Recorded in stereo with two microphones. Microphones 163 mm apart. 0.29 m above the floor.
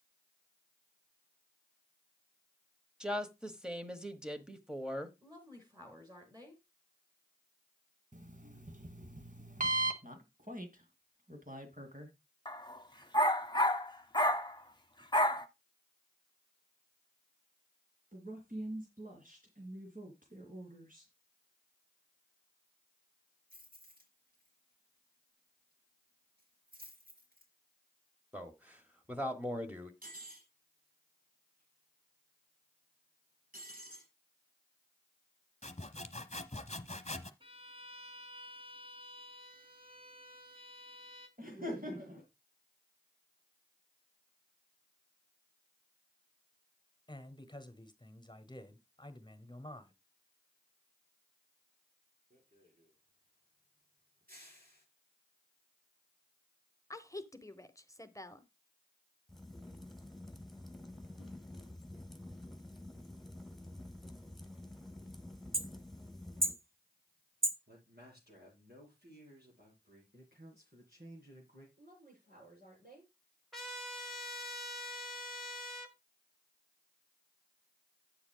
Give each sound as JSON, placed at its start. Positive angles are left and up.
{"t": 3.0, "sound": "a woman speaking", "side_deg": -5, "distance_m": 1.3}
{"t": 5.2, "sound": "a woman speaking", "side_deg": -25, "distance_m": 5.0}
{"t": 8.1, "sound": "an alarm clock", "side_deg": -50, "distance_m": 1.3}
{"t": 10.0, "sound": "a man speaking", "side_deg": -55, "distance_m": 2.0}
{"t": 12.4, "sound": "a dog barking", "side_deg": 25, "distance_m": 0.8}
{"t": 18.1, "sound": "a woman speaking", "side_deg": -55, "distance_m": 3.5}
{"t": 23.5, "sound": "keys jangling", "side_deg": -60, "distance_m": 4.0}
{"t": 28.3, "sound": "a man speaking", "side_deg": -10, "distance_m": 1.3}
{"t": 30.0, "sound": "cutlery clinking", "side_deg": -60, "distance_m": 6.5}
{"t": 35.6, "sound": "sawing", "side_deg": 40, "distance_m": 0.9}
{"t": 37.4, "sound": "a violin", "side_deg": -35, "distance_m": 2.0}
{"t": 41.4, "sound": "laughter", "side_deg": -60, "distance_m": 2.5}
{"t": 47.1, "sound": "a man speaking", "side_deg": 25, "distance_m": 1.4}
{"t": 52.3, "sound": "a rattle", "side_deg": -60, "distance_m": 5.5}
{"t": 56.9, "sound": "a woman speaking", "side_deg": 20, "distance_m": 1.0}
{"t": 59.3, "sound": "a crack", "side_deg": 0, "distance_m": 1.8}
{"t": 65.5, "sound": "hammering", "side_deg": -60, "distance_m": 1.3}
{"t": 67.7, "sound": "a man speaking", "side_deg": -75, "distance_m": 9.0}
{"t": 70.1, "sound": "a man speaking", "side_deg": -65, "distance_m": 3.0}
{"t": 71.8, "sound": "a woman speaking", "side_deg": -65, "distance_m": 8.0}
{"t": 73.5, "sound": "a trumpet", "side_deg": 0, "distance_m": 1.7}